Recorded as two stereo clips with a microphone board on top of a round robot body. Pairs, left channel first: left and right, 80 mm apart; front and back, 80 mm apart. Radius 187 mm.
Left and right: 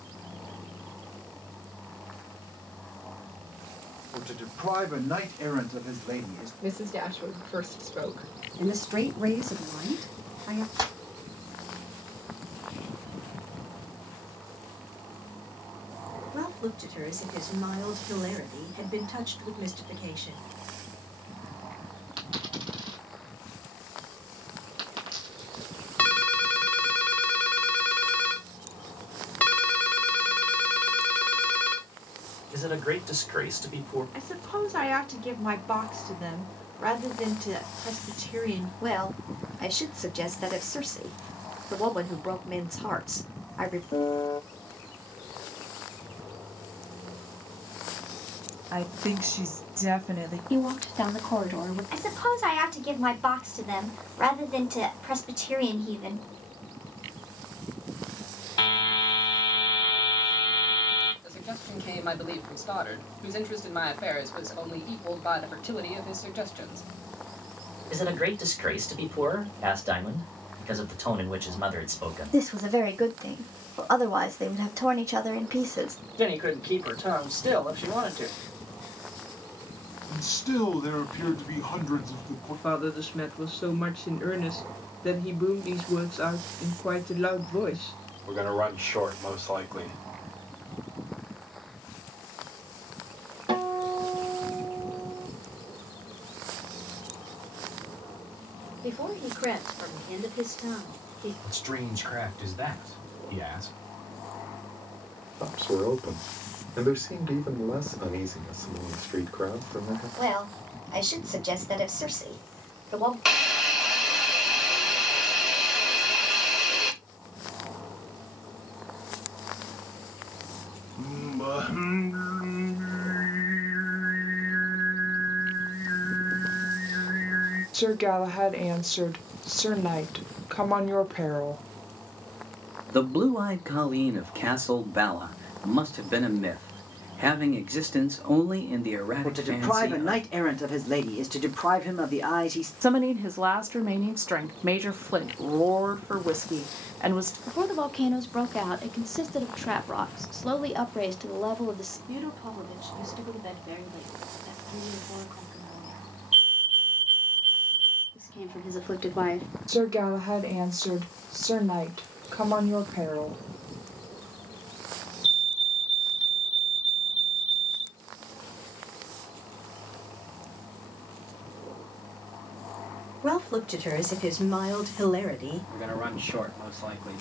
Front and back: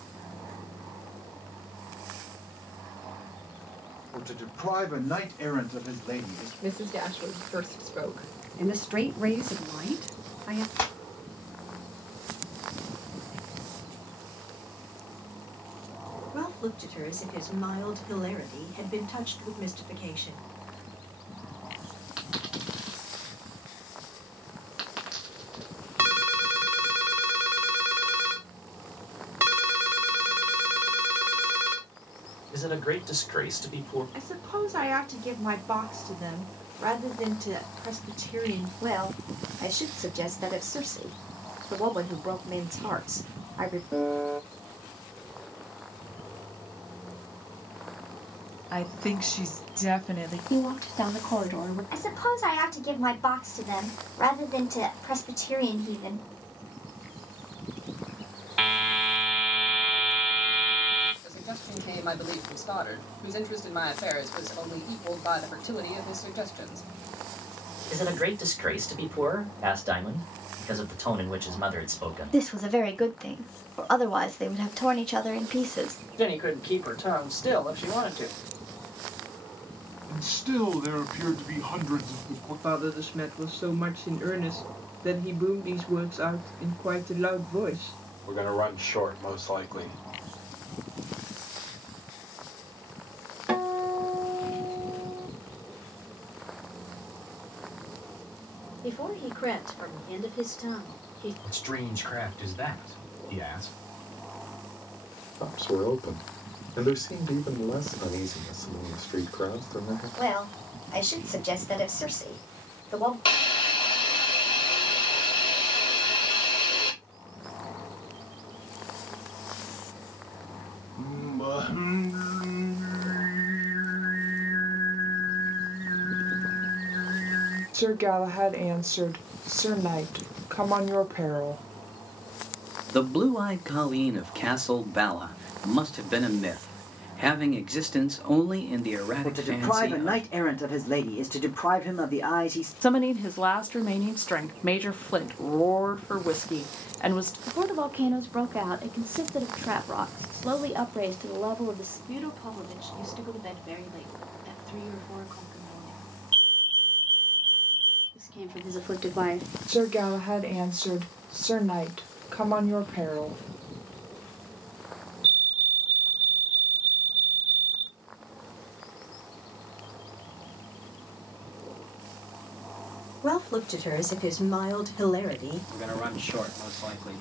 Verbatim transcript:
For to deprive a knight-errant of his lady is... Missus Dashwood first spoke. In the straight rays of light, I have... Ralph looked at her as if his mild hilarity had been touched with mystification. Is it a great disgrace to be poor? I suppose I ought to give my box to them, rather than to Presbyterian. Well, I should suggest that of Circe, the woman who broke men's hearts. I re- I think she's definitely... He walked down the corridor with... I suppose I ought to give my box to them, rather than to Presbyterian heathen. Suggestion came, I believe, from Stoddard, whose interest in my affairs was only equaled by the fertility of his suggestions. Is it a great disgrace to be poor? Asked Diamond, because of the tone in which his mother had spoken. This was a very good thing, for otherwise they would have torn each other in pieces. Jenny couldn't keep her tongue still if she wanted to. And still there appeared to be hundreds of people. Father De Smet was so much in earnest that he boomed these words out in quite a loud voice. We're going to run short, most likely. Before he crept from the end of his tongue, he... What strange craft is that? He asked. Shops were open, and there seemed even less uneasiness among the street crowds than there had... Well, I should suggest that of Circe, the woman... Sir Galahad answered, Sir Knight, come on your peril. The blue-eyed colleen of Castle Bala must have been a myth, having existence only in the erratic fancy. For to deprive a knight-errant of his lady is to deprive him of the eyes he... Summoning his last remaining strength, Major Flint roared for whiskey, and was... Before the volcanoes broke out, it consisted of trap rocks, slowly upraised to the level of the... Spudo Pavlovich used to go to bed very late, at three or four o'clock in the morning. Came from his afflicted wife. Sir Galahad answered, Sir Knight, come on your peril. Ralph looked at her as if his mild hilarity... We're going to run short, most likely.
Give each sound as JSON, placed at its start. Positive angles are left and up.
{"t": 4.1, "sound": "a man speaking", "azimuth_deg": -15, "distance_m": 1.5}
{"t": 6.6, "sound": "a woman speaking", "azimuth_deg": -120, "distance_m": 1.7}
{"t": 8.6, "sound": "a woman speaking", "azimuth_deg": -110, "distance_m": 1.1}
{"t": 10.8, "sound": "tearing paper", "azimuth_deg": -65, "distance_m": 2.5}
{"t": 16.3, "sound": "a woman speaking", "azimuth_deg": -70, "distance_m": 2.5}
{"t": 22.2, "sound": "a dropped coin", "azimuth_deg": -100, "distance_m": 0.6}
{"t": 26.0, "sound": "a ringtone", "azimuth_deg": 145, "distance_m": 0.7}
{"t": 32.5, "sound": "a man speaking", "azimuth_deg": -40, "distance_m": 2.0}
{"t": 34.1, "sound": "a woman speaking", "azimuth_deg": -155, "distance_m": 1.0}
{"t": 38.8, "sound": "a woman speaking", "azimuth_deg": 175, "distance_m": 0.9}
{"t": 43.9, "sound": "a piano", "azimuth_deg": 95, "distance_m": 0.5}
{"t": 48.7, "sound": "a woman speaking", "azimuth_deg": -70, "distance_m": 0.9}
{"t": 50.5, "sound": "a woman speaking", "azimuth_deg": 20, "distance_m": 1.3}
{"t": 51.9, "sound": "a woman speaking", "azimuth_deg": -15, "distance_m": 1.5}
{"t": 58.6, "sound": "a buzzer", "azimuth_deg": 95, "distance_m": 0.9}
{"t": 61.2, "sound": "a man speaking", "azimuth_deg": 25, "distance_m": 1.1}
{"t": 67.9, "sound": "a man speaking", "azimuth_deg": -140, "distance_m": 1.7}
{"t": 72.3, "sound": "a woman speaking", "azimuth_deg": -80, "distance_m": 1.2}
{"t": 76.2, "sound": "a man speaking", "azimuth_deg": -50, "distance_m": 2.0}
{"t": 80.1, "sound": "a man speaking", "azimuth_deg": 105, "distance_m": 1.5}
{"t": 82.6, "sound": "a woman speaking", "azimuth_deg": 170, "distance_m": 1.6}
{"t": 88.3, "sound": "a man speaking", "azimuth_deg": -25, "distance_m": 1.8}
{"t": 93.5, "sound": "a guitar", "azimuth_deg": -105, "distance_m": 1.1}
{"t": 98.8, "sound": "a woman speaking", "azimuth_deg": -55, "distance_m": 2.0}
{"t": 101.4, "sound": "a man speaking", "azimuth_deg": -55, "distance_m": 2.5}
{"t": 105.4, "sound": "a man speaking", "azimuth_deg": -35, "distance_m": 1.9}
{"t": 110.2, "sound": "a woman speaking", "azimuth_deg": -60, "distance_m": 2.0}
{"t": 113.2, "sound": "a hiss", "azimuth_deg": -5, "distance_m": 0.6}
{"t": 121.0, "sound": "singing", "azimuth_deg": 0, "distance_m": 1.4}
{"t": 127.7, "sound": "a woman speaking", "azimuth_deg": -175, "distance_m": 0.9}
{"t": 132.9, "sound": "a man speaking", "azimuth_deg": -105, "distance_m": 1.0}
{"t": 139.2, "sound": "a man speaking", "azimuth_deg": 15, "distance_m": 1.0}
{"t": 142.8, "sound": "a woman speaking", "azimuth_deg": -55, "distance_m": 0.9}
{"t": 147.5, "sound": "a woman speaking", "azimuth_deg": 170, "distance_m": 0.9}
{"t": 152.1, "sound": "a woman speaking", "azimuth_deg": -85, "distance_m": 1.6}
{"t": 156.3, "sound": "a fire alarm", "azimuth_deg": -30, "distance_m": 1.9}
{"t": 158.2, "sound": "a woman speaking", "azimuth_deg": 125, "distance_m": 1.0}
{"t": 159.7, "sound": "a woman speaking", "azimuth_deg": -110, "distance_m": 1.4}
{"t": 165.2, "sound": "a fire alarm", "azimuth_deg": 180, "distance_m": 1.8}
{"t": 173.2, "sound": "a woman speaking", "azimuth_deg": -15, "distance_m": 1.7}
{"t": 175.7, "sound": "a man speaking", "azimuth_deg": -80, "distance_m": 1.5}